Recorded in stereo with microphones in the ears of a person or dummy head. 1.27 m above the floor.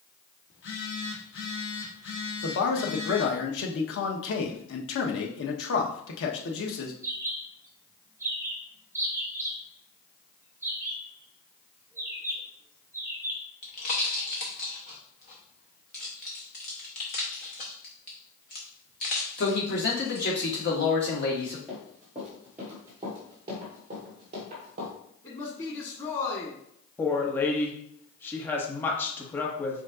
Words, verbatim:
The bars of the gridiron should be concave and terminate in a trough to catch the juices. So he presented the gypsy to the lords and ladies of... It must be destroyed! Poor lady, she has much to put up with.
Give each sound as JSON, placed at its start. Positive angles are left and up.
{"t": 0.5, "sound": "a phone buzzing", "side_deg": 60, "distance_m": 1.2}
{"t": 2.4, "sound": "a man speaking", "side_deg": 85, "distance_m": 1.0}
{"t": 7.0, "sound": "a bird", "side_deg": -15, "distance_m": 0.7}
{"t": 13.6, "sound": "a pop", "side_deg": 40, "distance_m": 0.7}
{"t": 19.4, "sound": "a man speaking", "side_deg": 55, "distance_m": 1.3}
{"t": 21.7, "sound": "running footsteps", "side_deg": 5, "distance_m": 1.7}
{"t": 25.2, "sound": "a man speaking", "side_deg": 35, "distance_m": 1.2}
{"t": 27.0, "sound": "a woman speaking", "side_deg": 15, "distance_m": 0.7}